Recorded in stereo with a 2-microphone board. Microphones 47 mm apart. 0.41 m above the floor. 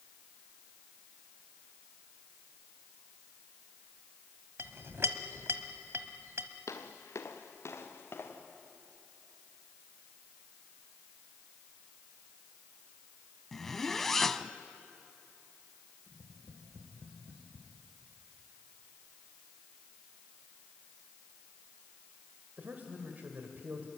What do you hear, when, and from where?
4.6 s a clink: 60° right (ahead or behind), 1.3 m
6.7 s footsteps: 75° left (ahead or behind), 2 m; by 8.4 s 50° left (ahead or behind), 3.5 m
13.5 s a zipper: 5° left (ahead or behind), 0.6 m
16.1 s tapping: 30° right (ahead or behind), 4 m
22.6 s a man speaking: 35° right (ahead or behind), 2 m